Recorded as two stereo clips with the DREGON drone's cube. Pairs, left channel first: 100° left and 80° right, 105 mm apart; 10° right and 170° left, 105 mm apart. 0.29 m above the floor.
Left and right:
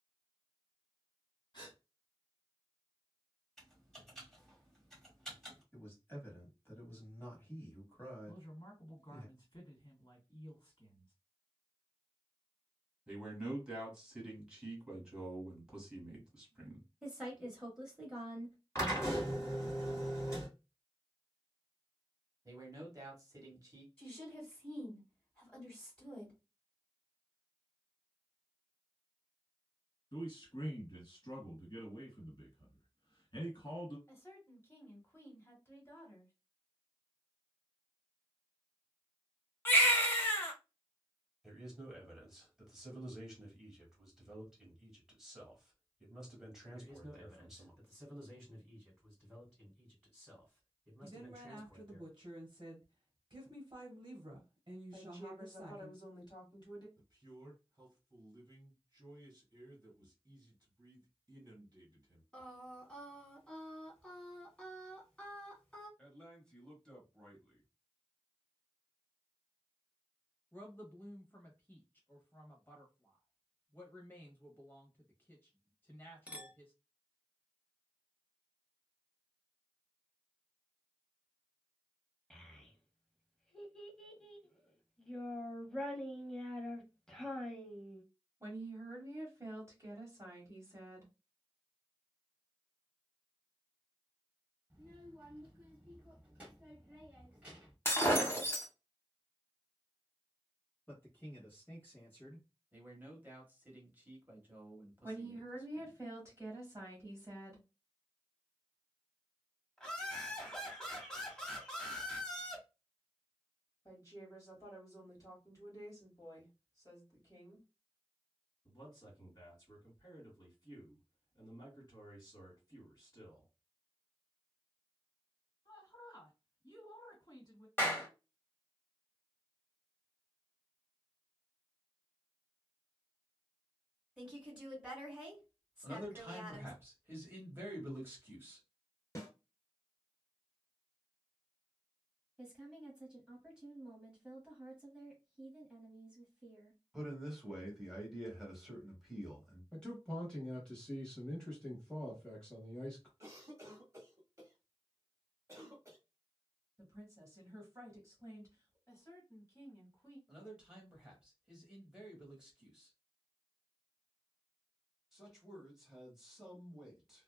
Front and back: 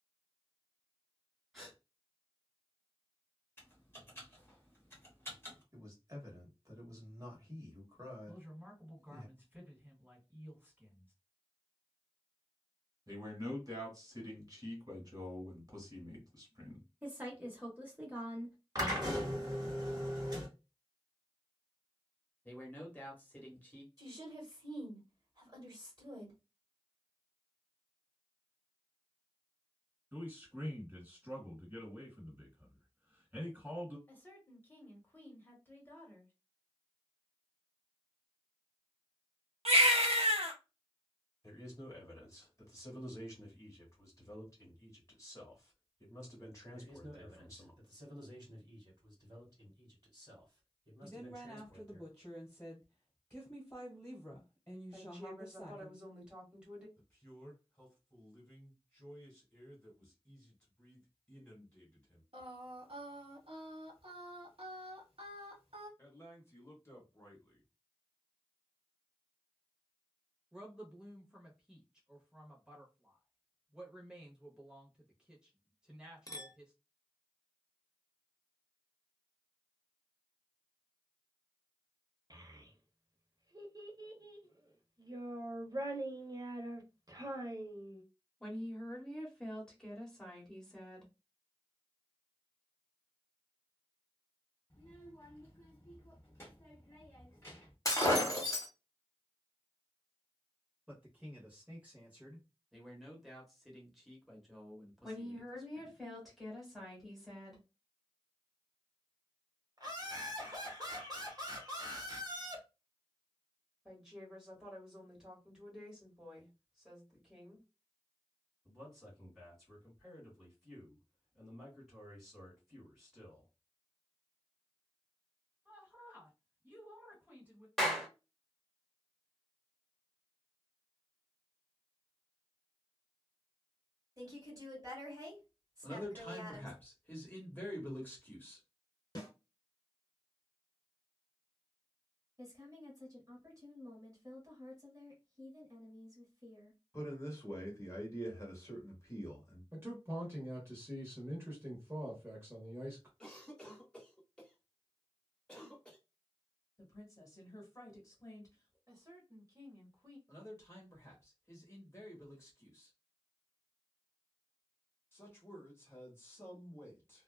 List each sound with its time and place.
1.5 s a gasp: 85° left, 1.6 m
3.6 s typing on a keyboard: 20° left, 1.1 m
5.7 s a man speaking: 150° left, 1.2 m
8.3 s a man speaking: 105° left, 2 m
13.1 s a man speaking: 160° right, 1.4 m
17.0 s a woman speaking: 145° right, 0.9 m
18.8 s a drill: 145° left, 1.7 m
22.4 s a man speaking: 75° right, 1.0 m
24.0 s a woman speaking: straight behind, 1.6 m
30.1 s a man speaking: 105° left, 2 m
34.1 s a woman speaking: 50° left, 1.2 m
39.6 s a baby crying: 170° left, 0.7 m
41.4 s a man speaking: straight ahead, 1.3 m
46.7 s a man speaking: 175° right, 1.6 m
51.0 s a woman speaking: 75° right, 1.3 m
54.9 s a woman speaking: 95° left, 1.6 m
57.0 s a man speaking: 75° right, 1.7 m
62.3 s singing: straight behind, 0.9 m
66.0 s a man speaking: 25° left, 1.0 m
70.5 s a woman speaking: 105° left, 0.9 m
76.3 s a clink: 15° right, 0.6 m
82.3 s a child speaking: straight behind, 0.7 m
88.4 s a woman speaking: 90° right, 1.0 m
94.7 s a child speaking: 30° right, 0.9 m
97.8 s breaking glass: 35° left, 1.0 m
100.9 s a man speaking: 120° left, 1.0 m
102.7 s a man speaking: 100° right, 1.0 m
105.0 s a woman speaking: 100° right, 1.5 m
109.8 s laughter: straight behind, 1.2 m
113.8 s a woman speaking: 90° left, 1.7 m
118.7 s a man speaking: 85° left, 1.8 m
125.7 s a woman speaking: 105° left, 2.0 m
127.8 s a clap: 75° left, 0.7 m
134.2 s a woman speaking: 175° right, 1.7 m
135.8 s a man speaking: 60° right, 1.2 m
139.2 s a snare drum: 35° left, 0.9 m
142.4 s a woman speaking: 155° right, 1.4 m
146.9 s a man speaking: 5° left, 1.1 m
149.7 s a man speaking: 165° left, 0.9 m
153.2 s a cough: 85° right, 1.0 m
156.8 s a woman speaking: 45° right, 1.2 m
158.9 s a woman speaking: 135° left, 1.4 m
160.3 s a man speaking: 10° right, 1.2 m
165.1 s a man speaking: straight ahead, 1.3 m